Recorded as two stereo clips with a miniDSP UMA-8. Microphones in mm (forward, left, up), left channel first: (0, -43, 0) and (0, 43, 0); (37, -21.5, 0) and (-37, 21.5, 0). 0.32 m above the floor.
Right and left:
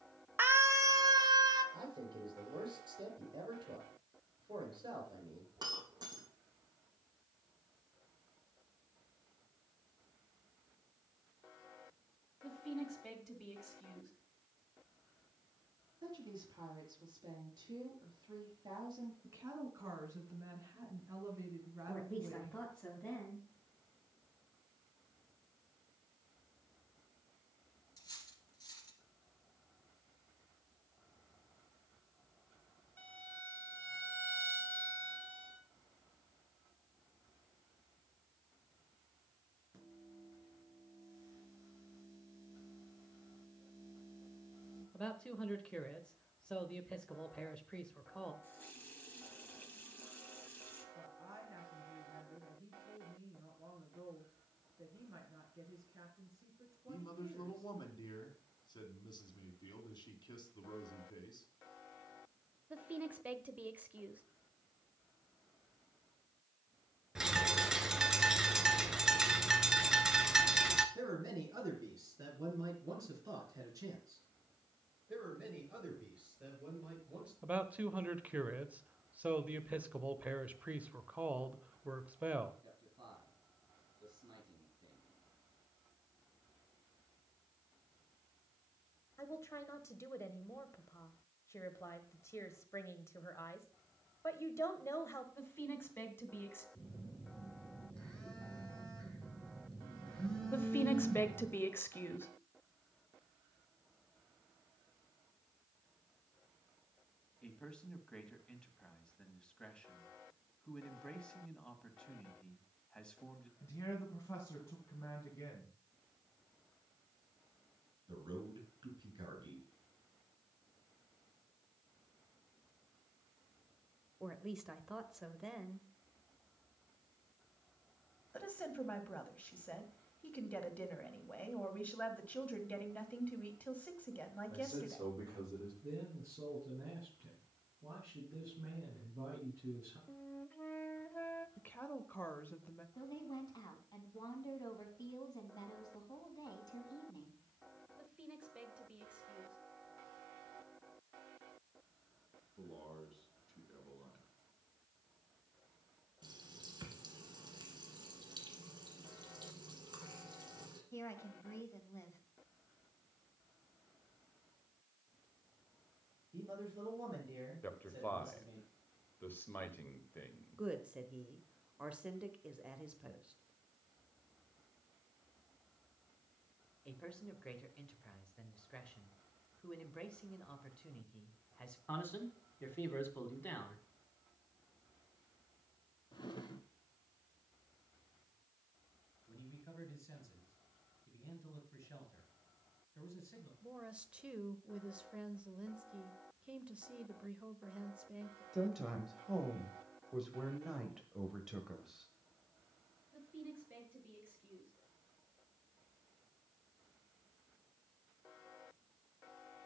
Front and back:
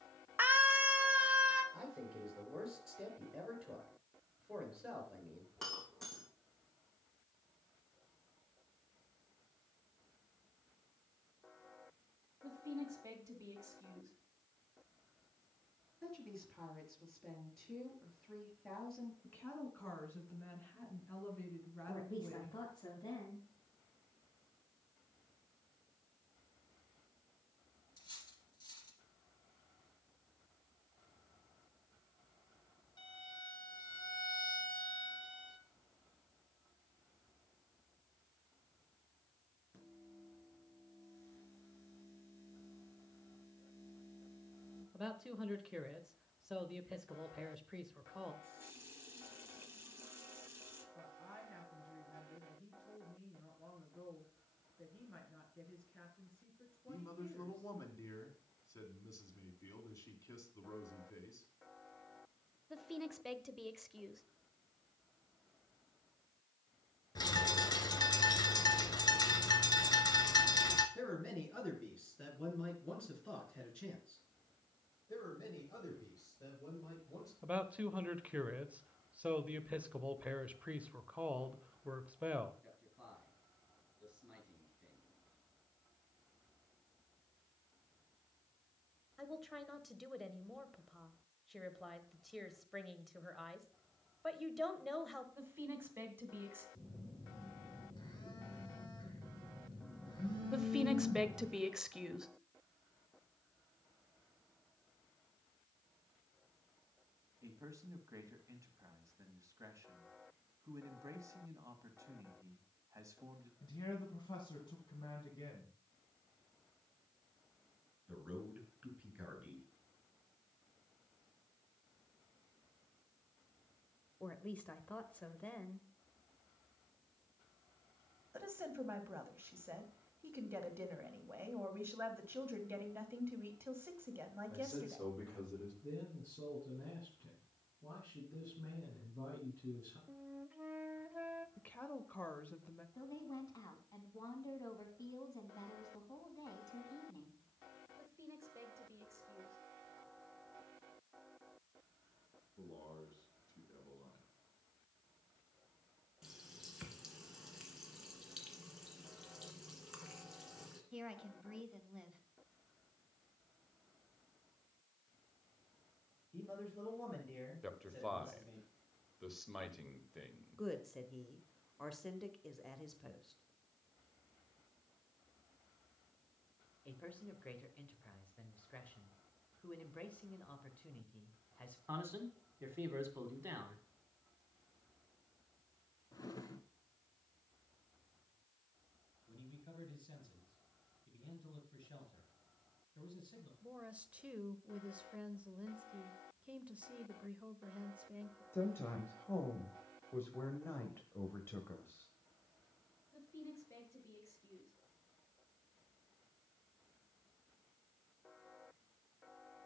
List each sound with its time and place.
0.4 s a scream: 115° left, 1.2 m; by 1.6 s 80° left, 2 m
1.7 s a man speaking: 70° left, 4.5 m
5.6 s breaking glass: 55° left, 3 m
12.4 s a woman speaking: straight behind, 2 m
16.0 s a woman speaking: 55° left, 5 m
19.2 s a woman speaking: 40° left, 4 m
21.9 s a woman speaking: 15° right, 3 m
28.0 s cutlery clinking: 55° right, 3 m
33.0 s a violin: 25° right, 2 m
39.7 s a microwave: 35° left, 4 m
44.9 s a man speaking: 140° right, 0.9 m
48.4 s a running tap: 155° right, 1.5 m
51.0 s a woman speaking: 45° left, 4 m
56.9 s a man speaking: 70° right, 2.5 m
62.7 s a woman speaking: 65° left, 0.8 m
67.2 s a bird: 5° left, 0.9 m
71.0 s a man speaking: 45° left, 4 m
75.1 s a man speaking: 15° left, 5.5 m
77.4 s a man speaking: 115° left, 0.9 m
82.6 s a man speaking: 70° left, 5.5 m
89.2 s a woman speaking: 120° right, 1.4 m
95.3 s a woman speaking: 150° right, 2 m
96.8 s a phone buzzing: 10° right, 4 m
100.5 s a woman speaking: 130° right, 1.1 m
107.4 s a man speaking: 170° right, 1.9 m
113.6 s a man speaking: 35° right, 3 m
118.1 s a man speaking: 75° left, 4.5 m
124.2 s a woman speaking: 15° left, 1.0 m
128.3 s a woman speaking: 155° right, 1.9 m
134.5 s a man speaking: 45° left, 7.5 m
135.8 s a man speaking: 30° left, 4.5 m
140.1 s a flute: 150° right, 0.6 m
141.6 s a woman speaking: 65° right, 0.9 m
142.9 s a woman speaking: 65° right, 2.5 m
148.0 s a woman speaking: 155° left, 1.6 m
152.6 s a man speaking: straight ahead, 4 m
156.2 s a running tap: 65° left, 2.5 m
160.9 s a woman speaking: 135° right, 1.6 m
166.3 s a man speaking: 40° left, 8 m
167.6 s a man speaking: 125° right, 1.3 m
170.6 s a woman speaking: 55° left, 0.9 m
176.8 s a man speaking: 40° right, 1.4 m
181.9 s a man speaking: 155° right, 2.0 m
186.1 s a drawer: 70° right, 0.7 m
189.3 s a man speaking: 40° right, 3.5 m
193.6 s a woman speaking: 125° left, 0.8 m
198.5 s a woman speaking: 10° left, 1.4 m
203.1 s a woman speaking: 25° left, 5 m